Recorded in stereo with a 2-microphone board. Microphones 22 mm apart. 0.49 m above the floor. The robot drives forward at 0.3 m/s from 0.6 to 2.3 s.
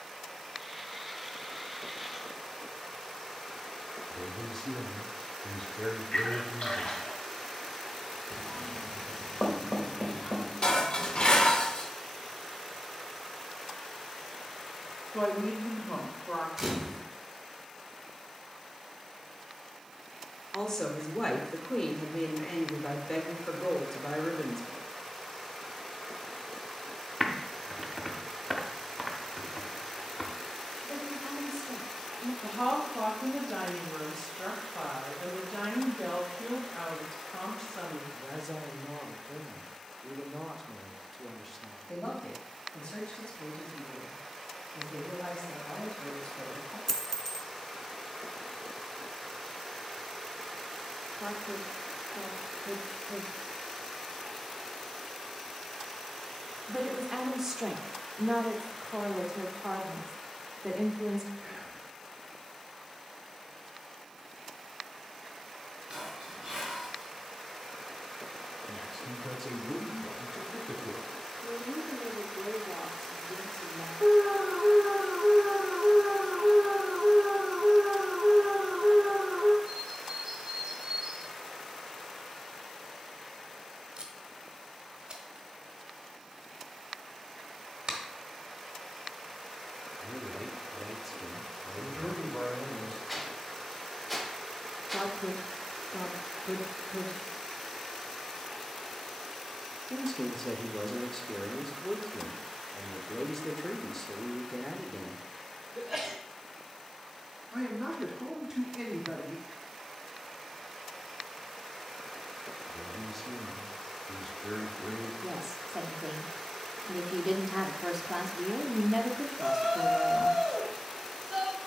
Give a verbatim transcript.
See them. It's very, very easy. Poi mi Also, his wife, the Queen, had made him angry by begging for gold to buy ribbons. The hall clock in the dining room struck five, and the dining bell pealed out its prompt summons. As I am not a criminal, we were not made to understand. They loved it and searched its pages eagerly, as they realized that all its words were the cup. But it was Adam's strength, not its correlative hardness, that influenced That's a good one to pick it with. Well, you can have a gray box and dance in that. Light, light skin. Dirty violins. Stop, put, stop, put, put. Winston said he was an experienced woodsman, and would blaze the trees so we would get out again. I am not at home to anybody. Well, he's here. He's very brave. Yes, said the Queen. And if you didn't have a first-class view, you never could cross the border.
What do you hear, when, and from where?
4.1 s a man speaking: 15° left (ahead or behind), 0.9 m
6.1 s a splash: 70° left (ahead or behind), 2 m
8.3 s knocking: 35° left (ahead or behind), 1.4 m
10.6 s dishes clattering: 45° left (ahead or behind), 0.8 m
15.1 s a woman speaking: 50° left (ahead or behind), 1.7 m
16.6 s a camera shutter: 15° right (ahead or behind), 1.1 m
20.5 s a woman speaking: 40° left (ahead or behind), 1.4 m
27.2 s typing on a keyboard: centre (ahead or behind), 0.7 m
30.8 s a woman speaking: 5° left (ahead or behind), 1.8 m
32.4 s a woman speaking: 15° left (ahead or behind), 2.5 m
38.1 s a man speaking: centre (ahead or behind), 0.9 m
41.9 s a man speaking: 70° left (ahead or behind), 2.5 m
46.9 s a dropped coin: 20° left (ahead or behind), 0.8 m
51.2 s a woman speaking: 20° left (ahead or behind), 0.9 m
56.7 s a woman speaking: 20° right (ahead or behind), 1.0 m
61.4 s whispering: 45° right (ahead or behind), 1.8 m
65.9 s dishes clattering: 45° right (ahead or behind), 3.5 m
68.7 s a man speaking: 20° left (ahead or behind), 1.1 m
71.4 s a woman speaking: 25° left (ahead or behind), 0.8 m
74.0 s an alarm: 20° right (ahead or behind), 0.9 m
79.7 s a bird: 40° right (ahead or behind), 1.1 m
84.0 s tape being pulled: 50° right (ahead or behind), 1.0 m
90.0 s a man speaking: centre (ahead or behind), 0.8 m
91.7 s a man speaking: 40° left (ahead or behind), 2 m
93.1 s a whoosh: centre (ahead or behind), 0.9 m
94.9 s a woman speaking: 45° left (ahead or behind), 1.0 m
99.9 s a man speaking: 10° left (ahead or behind), 0.9 m
105.8 s a sneeze: 25° right (ahead or behind), 1.6 m
107.5 s a man speaking: 20° right (ahead or behind), 1.2 m
112.7 s a man speaking: 10° left (ahead or behind), 0.9 m
115.2 s a woman speaking: 15° right (ahead or behind), 0.7 m
119.4 s a shout: 30° right (ahead or behind), 2.5 m